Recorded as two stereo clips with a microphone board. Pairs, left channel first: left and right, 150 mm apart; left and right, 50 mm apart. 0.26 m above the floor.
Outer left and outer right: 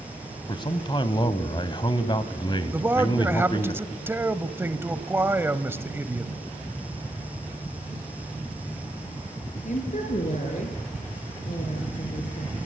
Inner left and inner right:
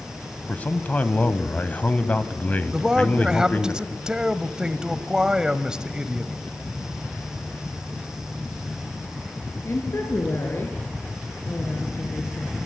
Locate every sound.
0.5 s a man speaking: 35° left (ahead or behind), 1.3 m
2.7 s a man speaking: 15° right (ahead or behind), 1.0 m
9.6 s a woman speaking: 55° left (ahead or behind), 3.5 m